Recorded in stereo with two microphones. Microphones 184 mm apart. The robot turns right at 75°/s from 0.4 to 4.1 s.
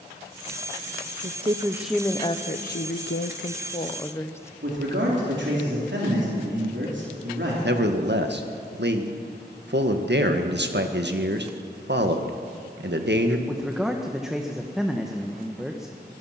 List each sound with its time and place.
1.2 s a woman speaking: 50° right, 1.0 m; by 4.5 s 165° left, 1.0 m
4.6 s a man speaking: 85° right, 3.5 m
7.6 s a man speaking: 70° right (ahead or behind), 1.8 m
13.5 s a man speaking: 5° right (ahead or behind), 1.3 m